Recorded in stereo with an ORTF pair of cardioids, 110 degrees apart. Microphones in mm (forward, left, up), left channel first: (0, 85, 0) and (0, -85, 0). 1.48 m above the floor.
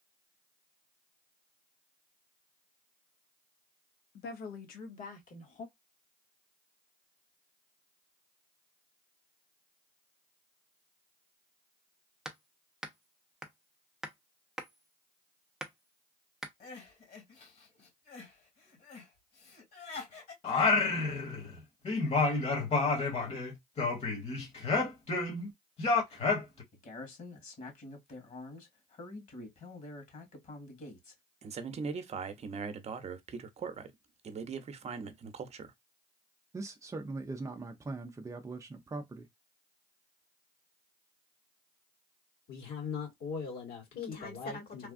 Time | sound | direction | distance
4.2 | a woman speaking | 70° left | 1.1 m
12.2 | hammering | 5° right | 0.7 m
16.6 | crying | 55° left | 2.5 m
20.4 | singing | 35° left | 1.6 m
26.7 | a man speaking | 45° left | 2 m
31.4 | a man speaking | 40° right | 0.8 m
36.5 | a man speaking | 20° right | 0.5 m
42.5 | a man speaking | 65° left | 2 m
44.0 | a woman speaking | 55° left | 2 m